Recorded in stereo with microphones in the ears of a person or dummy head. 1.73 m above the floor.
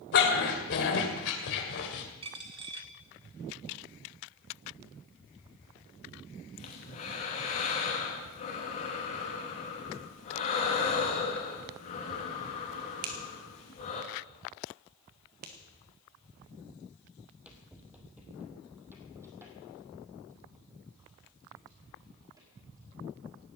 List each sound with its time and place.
0.1 s a dog barking: 55° left (ahead or behind), 2.5 m; by 2.0 s 60° left (ahead or behind), 3 m
2.2 s a dropped coin: 30° right (ahead or behind), 1.7 m
6.6 s breathing: 45° left (ahead or behind), 2.5 m
13.0 s a finger snap: 40° right (ahead or behind), 1.3 m
17.2 s running footsteps: 5° right (ahead or behind), 2.5 m; by 23.4 s 25° right (ahead or behind), 5.5 m